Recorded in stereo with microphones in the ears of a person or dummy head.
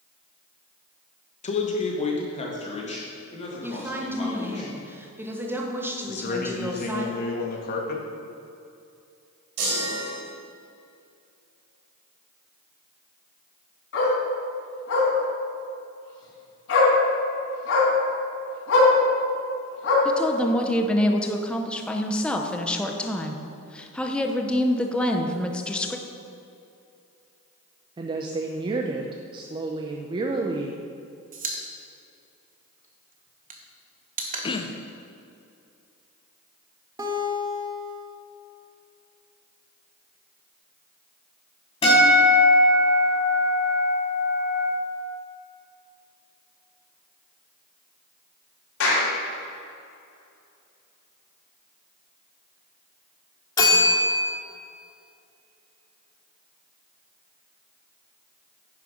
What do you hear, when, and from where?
1.4 s a man speaking: 40° left (ahead or behind), 0.9 m
3.6 s a woman speaking: 10° right (ahead or behind), 1.4 m
6.1 s a man speaking: 55° left (ahead or behind), 1.5 m
9.6 s a chime: 55° right (ahead or behind), 2.5 m
13.9 s a dog barking: 70° left (ahead or behind), 4 m
20.1 s a woman speaking: 5° left (ahead or behind), 0.8 m
28.0 s a woman speaking: 25° right (ahead or behind), 0.6 m
31.3 s a pop: 40° right (ahead or behind), 0.9 m
34.4 s throat clearing: 25° left (ahead or behind), 0.6 m
37.0 s a guitar: 20° right (ahead or behind), 1.2 m
41.8 s a guitar: 35° left (ahead or behind), 3 m
48.8 s a clap: 75° left (ahead or behind), 3.5 m
53.6 s a bell: 25° left (ahead or behind), 1.7 m